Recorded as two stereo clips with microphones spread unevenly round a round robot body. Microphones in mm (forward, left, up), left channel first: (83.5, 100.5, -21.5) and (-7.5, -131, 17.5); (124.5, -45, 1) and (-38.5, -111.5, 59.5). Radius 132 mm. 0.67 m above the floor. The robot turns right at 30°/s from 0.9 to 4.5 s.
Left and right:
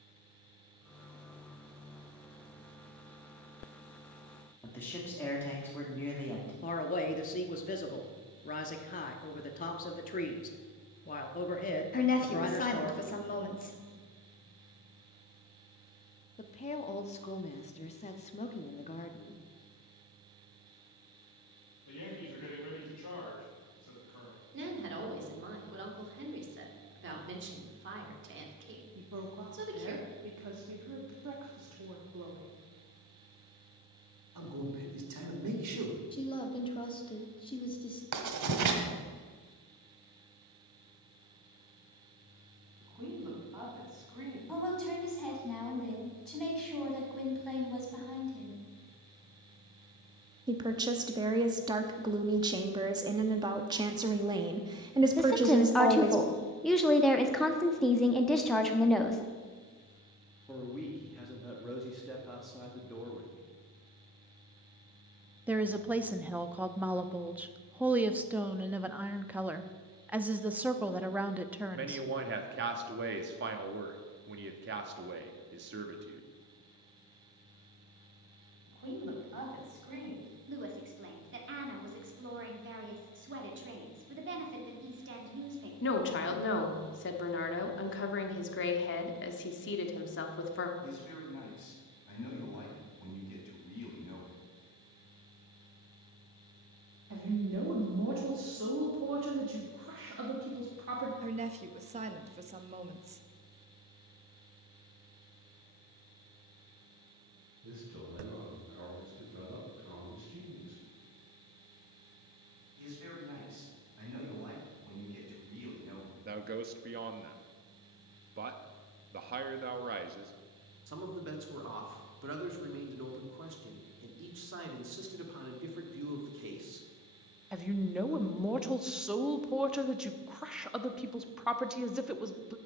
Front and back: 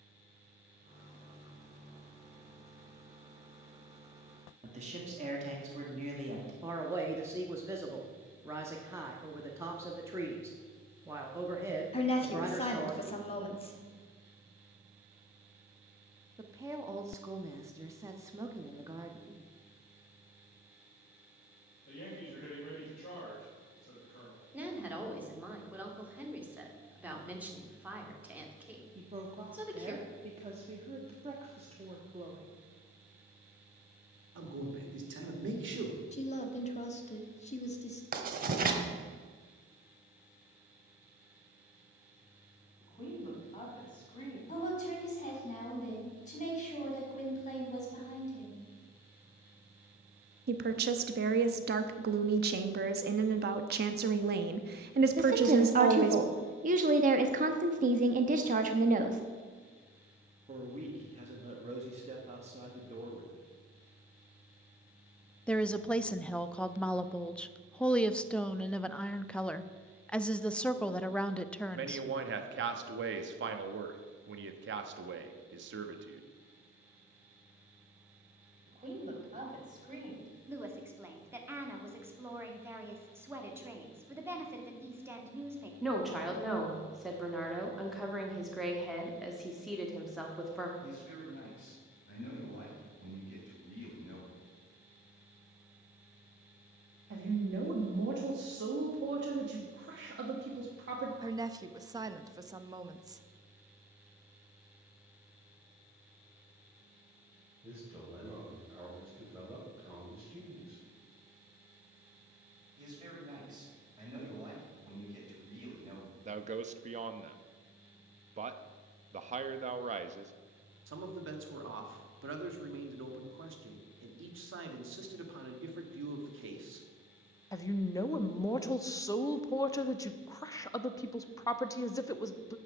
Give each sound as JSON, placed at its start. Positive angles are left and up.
{"t": 4.6, "sound": "a man speaking", "azimuth_deg": 140, "distance_m": 1.6}
{"t": 6.6, "sound": "a man speaking", "azimuth_deg": 115, "distance_m": 0.8}
{"t": 11.9, "sound": "a woman speaking", "azimuth_deg": 35, "distance_m": 1.4}
{"t": 16.4, "sound": "a woman speaking", "azimuth_deg": 115, "distance_m": 0.7}
{"t": 21.9, "sound": "a man speaking", "azimuth_deg": 70, "distance_m": 3.5}
{"t": 24.5, "sound": "a woman speaking", "azimuth_deg": -70, "distance_m": 2.5}
{"t": 28.9, "sound": "a woman speaking", "azimuth_deg": -95, "distance_m": 1.3}
{"t": 34.4, "sound": "a man speaking", "azimuth_deg": -140, "distance_m": 2.0}
{"t": 36.1, "sound": "a woman speaking", "azimuth_deg": 10, "distance_m": 1.3}
{"t": 38.1, "sound": "writing", "azimuth_deg": -125, "distance_m": 1.4}
{"t": 42.8, "sound": "a woman speaking", "azimuth_deg": -35, "distance_m": 4.5}
{"t": 44.5, "sound": "a woman speaking", "azimuth_deg": -20, "distance_m": 4.0}
{"t": 50.5, "sound": "a woman speaking", "azimuth_deg": 170, "distance_m": 0.7}
{"t": 55.2, "sound": "a woman speaking", "azimuth_deg": 145, "distance_m": 0.8}
{"t": 60.5, "sound": "a man speaking", "azimuth_deg": 145, "distance_m": 1.3}
{"t": 65.5, "sound": "a woman speaking", "azimuth_deg": -20, "distance_m": 0.5}
{"t": 71.7, "sound": "a man speaking", "azimuth_deg": -155, "distance_m": 1.0}
{"t": 78.7, "sound": "a woman speaking", "azimuth_deg": -105, "distance_m": 3.5}
{"t": 80.5, "sound": "a woman speaking", "azimuth_deg": -70, "distance_m": 1.9}
{"t": 85.8, "sound": "a woman speaking", "azimuth_deg": 105, "distance_m": 1.1}
{"t": 90.8, "sound": "a man speaking", "azimuth_deg": 75, "distance_m": 4.0}
{"t": 97.1, "sound": "a woman speaking", "azimuth_deg": -145, "distance_m": 1.4}
{"t": 101.2, "sound": "a woman speaking", "azimuth_deg": -70, "distance_m": 0.7}
{"t": 107.6, "sound": "a man speaking", "azimuth_deg": -75, "distance_m": 3.5}
{"t": 112.8, "sound": "a man speaking", "azimuth_deg": -85, "distance_m": 5.0}
{"t": 116.2, "sound": "a man speaking", "azimuth_deg": -115, "distance_m": 0.7}
{"t": 120.9, "sound": "a man speaking", "azimuth_deg": -160, "distance_m": 1.4}
{"t": 127.5, "sound": "a woman speaking", "azimuth_deg": -15, "distance_m": 0.8}